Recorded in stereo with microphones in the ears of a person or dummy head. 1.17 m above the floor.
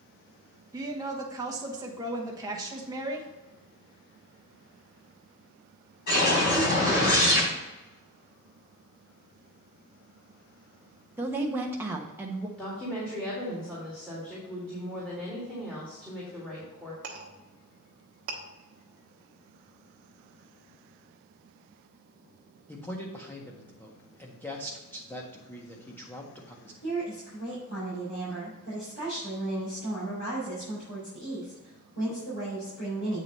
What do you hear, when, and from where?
0.7 s a woman speaking: 20° right (ahead or behind), 1.2 m
6.1 s a whoosh: 50° left (ahead or behind), 4.5 m
11.2 s a woman speaking: 10° right (ahead or behind), 1.1 m
12.6 s a woman speaking: centre (ahead or behind), 2 m
17.0 s a clink: 50° right (ahead or behind), 1.2 m
22.7 s a man speaking: 10° left (ahead or behind), 1.5 m
26.8 s a woman speaking: 60° left (ahead or behind), 4 m